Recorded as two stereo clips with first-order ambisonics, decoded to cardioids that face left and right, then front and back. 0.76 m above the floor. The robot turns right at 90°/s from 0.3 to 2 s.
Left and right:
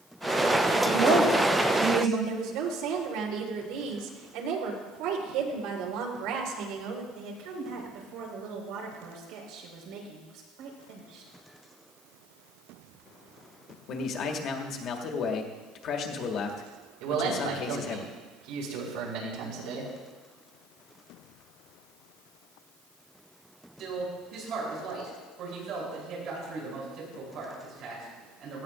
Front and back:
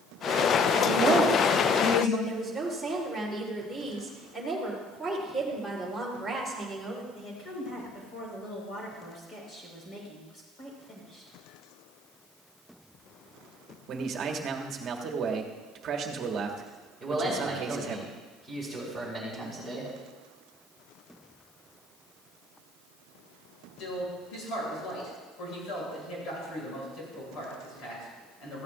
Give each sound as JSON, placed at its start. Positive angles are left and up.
{"t": 0.8, "sound": "a woman speaking", "azimuth_deg": -150, "distance_m": 2.5}
{"t": 2.3, "sound": "a woman speaking", "azimuth_deg": -90, "distance_m": 3.0}
{"t": 7.2, "sound": "a woman speaking", "azimuth_deg": -65, "distance_m": 4.5}
{"t": 13.9, "sound": "a man speaking", "azimuth_deg": 130, "distance_m": 1.5}
{"t": 17.0, "sound": "a man speaking", "azimuth_deg": -90, "distance_m": 5.0}
{"t": 23.8, "sound": "a man speaking", "azimuth_deg": -45, "distance_m": 7.5}